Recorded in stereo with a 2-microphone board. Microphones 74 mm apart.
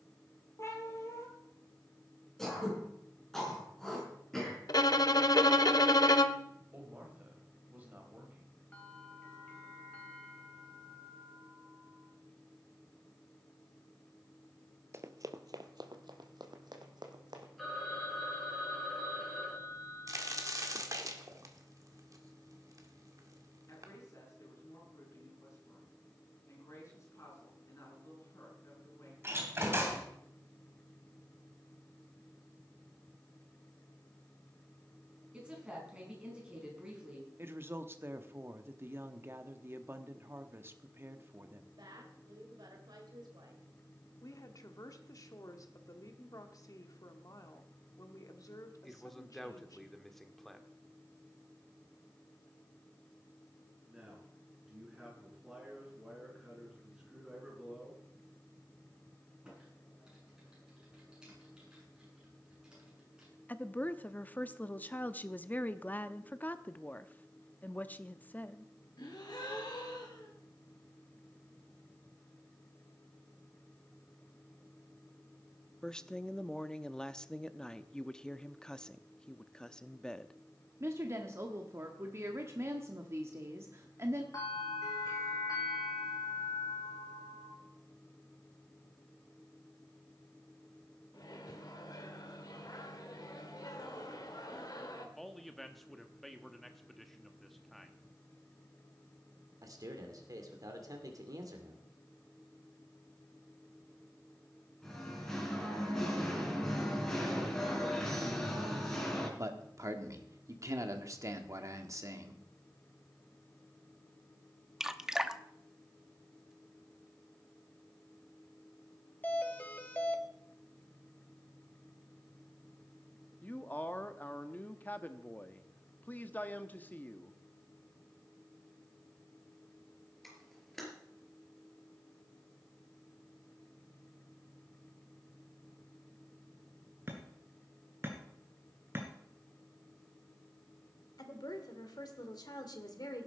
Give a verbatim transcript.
Old Martha was not working. At recess, there was more brooding and whispering, and Grace was puzzled and not a little hurt over the way things had gone. Its effect may be indicated briefly. It results, therefore, that the young gather the abundant harvest prepared for them. Back flew the butterfly to his wife. We had traversed the shores of the Liedenbrock Sea for a mile when we observed a It was undoubtedly change. The missing plant. Now, do you have the pliers, wire cutters, and screwdriver below? At the birth of her first little child, she was very glad and forgot the dwarf and what she had said. First thing in the morning and last thing at night, you would hear him cussing. He would cuss in bed. Mister Dennis Oglethorpe would be a rich man some of these days, and then... All the events would have favored an expedition of this kind. I stared at his face without attempting to answer him. But, pardon me, you cannot understand what I am saying. You are our new cabin boy. Pleased I am to see you. At the birth of her first little child, she was very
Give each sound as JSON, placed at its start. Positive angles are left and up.
{"t": 0.6, "sound": "a cat meowing", "side_deg": 40, "distance_m": 3.0}
{"t": 2.4, "sound": "throat clearing", "side_deg": 10, "distance_m": 7.5}
{"t": 4.7, "sound": "a violin", "side_deg": 60, "distance_m": 0.7}
{"t": 6.7, "sound": "a man speaking", "side_deg": -20, "distance_m": 4.0}
{"t": 8.7, "sound": "a bell", "side_deg": 20, "distance_m": 4.0}
{"t": 14.9, "sound": "running footsteps", "side_deg": -40, "distance_m": 0.8}
{"t": 17.6, "sound": "a phone ringing", "side_deg": 5, "distance_m": 8.5}
{"t": 20.1, "sound": "a crack", "side_deg": -50, "distance_m": 1.6}
{"t": 23.7, "sound": "a woman speaking", "side_deg": 45, "distance_m": 7.5}
{"t": 29.2, "sound": "a door slam", "side_deg": -35, "distance_m": 2.5}
{"t": 35.3, "sound": "a woman speaking", "side_deg": -15, "distance_m": 5.5}
{"t": 37.4, "sound": "a woman speaking", "side_deg": -30, "distance_m": 0.9}
{"t": 41.8, "sound": "a woman speaking", "side_deg": -65, "distance_m": 3.0}
{"t": 44.2, "sound": "a woman speaking", "side_deg": 50, "distance_m": 1.5}
{"t": 48.9, "sound": "a man speaking", "side_deg": 5, "distance_m": 1.4}
{"t": 53.9, "sound": "a man speaking", "side_deg": -5, "distance_m": 6.5}
{"t": 59.4, "sound": "typing on a keyboard", "side_deg": -10, "distance_m": 8.0}
{"t": 63.5, "sound": "a woman speaking", "side_deg": 25, "distance_m": 0.6}
{"t": 69.0, "sound": "a gasp", "side_deg": 65, "distance_m": 4.0}
{"t": 75.8, "sound": "a woman speaking", "side_deg": 10, "distance_m": 0.6}
{"t": 80.8, "sound": "a woman speaking", "side_deg": -40, "distance_m": 1.2}
{"t": 84.3, "sound": "a bell", "side_deg": 55, "distance_m": 5.5}
{"t": 91.1, "sound": "a microwave", "side_deg": 60, "distance_m": 1.8}
{"t": 95.2, "sound": "a man speaking", "side_deg": 0, "distance_m": 0.9}
{"t": 99.6, "sound": "a man speaking", "side_deg": -55, "distance_m": 2.0}
{"t": 104.8, "sound": "singing", "side_deg": 5, "distance_m": 4.5}
{"t": 109.4, "sound": "a man speaking", "side_deg": -45, "distance_m": 1.5}
{"t": 114.8, "sound": "dripping", "side_deg": -5, "distance_m": 0.7}
{"t": 119.2, "sound": "a doorbell", "side_deg": 25, "distance_m": 1.4}
{"t": 123.4, "sound": "a man speaking", "side_deg": 25, "distance_m": 0.8}
{"t": 130.2, "sound": "a camera shutter", "side_deg": 5, "distance_m": 4.5}
{"t": 137.1, "sound": "hammering", "side_deg": -35, "distance_m": 2.5}
{"t": 141.2, "sound": "a woman speaking", "side_deg": 65, "distance_m": 2.0}